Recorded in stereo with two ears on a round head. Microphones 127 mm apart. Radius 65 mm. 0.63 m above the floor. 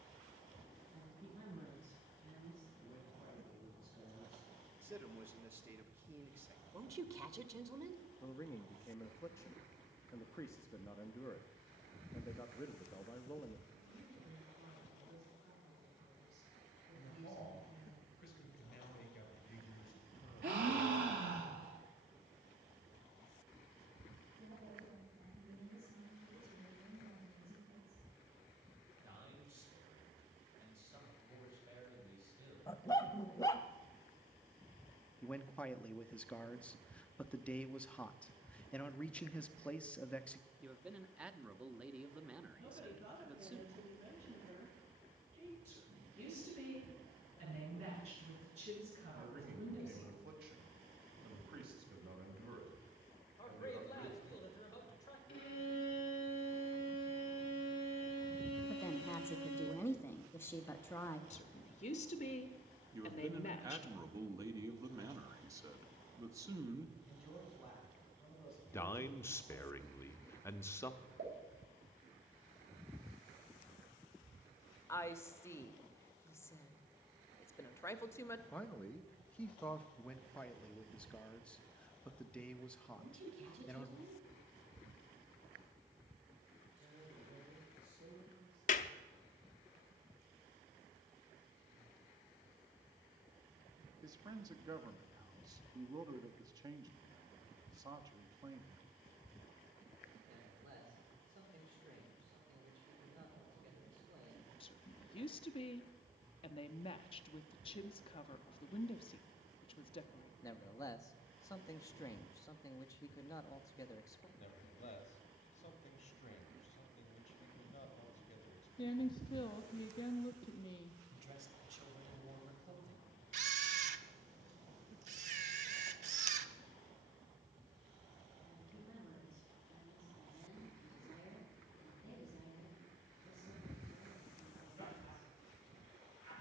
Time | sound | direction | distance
0.9 | a woman speaking | 40° right (ahead or behind) | 7.5 m
2.8 | a man speaking | 25° right (ahead or behind) | 8.5 m
4.8 | a man speaking | 15° right (ahead or behind) | 1.0 m
6.7 | a woman speaking | 20° right (ahead or behind) | 1.0 m
8.2 | a man speaking | 20° left (ahead or behind) | 0.6 m
13.7 | a woman speaking | 80° right | 6 m
16.9 | a man speaking | 65° left (ahead or behind) | 4 m
20.4 | a gasp | 80° right | 2.5 m
24.4 | a woman speaking | 40° right (ahead or behind) | 6.5 m
29.0 | a man speaking | 20° right (ahead or behind) | 4 m
32.7 | a dog barking | 20° left (ahead or behind) | 0.6 m
35.2 | a man speaking | 10° left (ahead or behind) | 0.6 m
40.6 | a man speaking | 10° right (ahead or behind) | 0.6 m
42.6 | a woman speaking | 40° right (ahead or behind) | 8 m
45.6 | a woman speaking | 45° right (ahead or behind) | 8.5 m
49.1 | a man speaking | 80° right | 3.5 m
53.4 | a man speaking | 25° left (ahead or behind) | 2.5 m
55.3 | a violin | 35° left (ahead or behind) | 4.5 m
58.7 | a woman speaking | 15° left (ahead or behind) | 0.9 m
61.3 | a woman speaking | 55° left (ahead or behind) | 1.0 m
62.9 | a man speaking | 20° right (ahead or behind) | 1.0 m
67.1 | a man speaking | 5° right (ahead or behind) | 4.5 m
68.7 | a man speaking | 20° left (ahead or behind) | 0.7 m
71.2 | a pop | 75° right (ahead or behind) | 4 m
74.9 | a woman speaking | 20° left (ahead or behind) | 0.8 m
78.5 | a man speaking | 10° left (ahead or behind) | 0.7 m
80.0 | a man speaking | 10° left (ahead or behind) | 0.7 m
83.0 | a woman speaking | 55° right (ahead or behind) | 5.5 m
86.8 | a woman speaking | 45° right (ahead or behind) | 3 m
88.7 | a clap | 60° left (ahead or behind) | 0.6 m
94.0 | a man speaking | 25° right (ahead or behind) | 0.8 m
100.3 | a man speaking | 55° right (ahead or behind) | 2.5 m
104.6 | a woman speaking | 40° left (ahead or behind) | 0.6 m
110.4 | a man speaking | 20° left (ahead or behind) | 0.6 m
114.4 | a man speaking | 50° left (ahead or behind) | 1.6 m
118.8 | a woman speaking | 30° left (ahead or behind) | 0.6 m
121.1 | a man speaking | 50° right (ahead or behind) | 2.5 m
123.3 | a camera shutter | 50° right (ahead or behind) | 0.6 m
128.4 | a woman speaking | 20° right (ahead or behind) | 9 m
134.8 | laughter | 30° right (ahead or behind) | 8 m